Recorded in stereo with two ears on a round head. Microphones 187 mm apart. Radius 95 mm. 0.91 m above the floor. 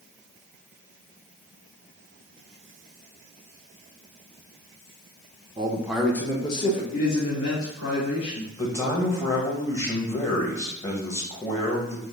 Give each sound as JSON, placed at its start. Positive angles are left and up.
{"t": 5.6, "sound": "a man speaking", "side_deg": -25, "distance_m": 0.5}
{"t": 6.9, "sound": "a man speaking", "side_deg": 70, "distance_m": 2.0}
{"t": 8.6, "sound": "a man speaking", "side_deg": 15, "distance_m": 1.0}